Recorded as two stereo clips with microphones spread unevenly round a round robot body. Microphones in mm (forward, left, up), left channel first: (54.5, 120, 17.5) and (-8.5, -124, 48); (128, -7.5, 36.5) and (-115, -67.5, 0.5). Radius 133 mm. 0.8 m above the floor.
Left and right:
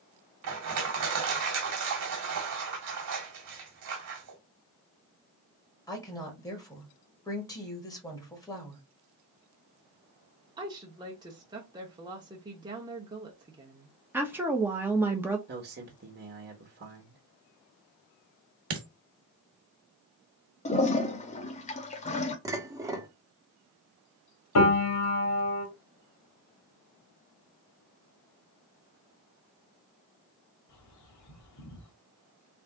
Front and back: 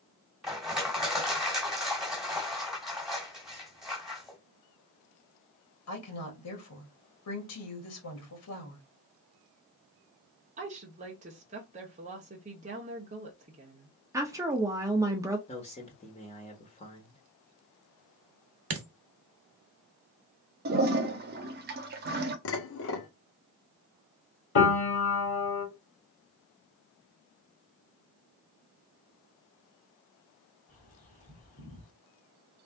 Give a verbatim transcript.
I cannot, therefore, bring to you this wonderful flower. I should like to stuff their philosophy down their gullets again. After a while, my brother... No sympathy may I ever find.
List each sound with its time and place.
0.4 s crushing: 80° right, 1.5 m
5.9 s a woman speaking: 5° left, 1.7 m
10.6 s a woman speaking: straight behind, 0.9 m
14.1 s a woman speaking: 170° left, 0.8 m
15.5 s a man speaking: 55° right, 1.2 m
18.7 s a dropped coin: 135° right, 1.0 m
20.6 s a toilet flushing: 140° left, 0.7 m
22.4 s dishes clattering: 25° right, 1.0 m
24.6 s a piano: 65° left, 1.9 m
30.7 s a bird: 80° left, 1.5 m